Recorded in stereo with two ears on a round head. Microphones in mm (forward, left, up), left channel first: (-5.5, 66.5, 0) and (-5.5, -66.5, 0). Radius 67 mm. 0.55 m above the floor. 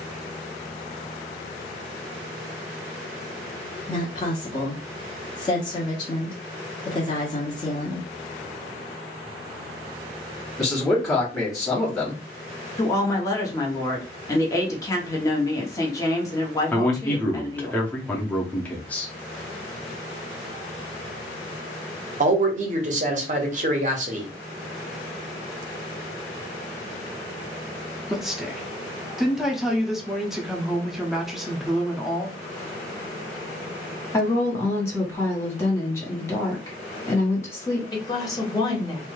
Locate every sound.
3.9 s a woman speaking: 30° left (ahead or behind), 0.9 m
10.6 s a man speaking: 20° left (ahead or behind), 1.3 m
12.8 s a woman speaking: 25° left (ahead or behind), 0.9 m
16.7 s a man speaking: 10° left (ahead or behind), 0.7 m
22.2 s a man speaking: 55° right (ahead or behind), 0.9 m
28.1 s a woman speaking: centre (ahead or behind), 0.6 m
34.1 s a woman speaking: 20° left (ahead or behind), 1.1 m
37.9 s a woman speaking: 25° left (ahead or behind), 1.1 m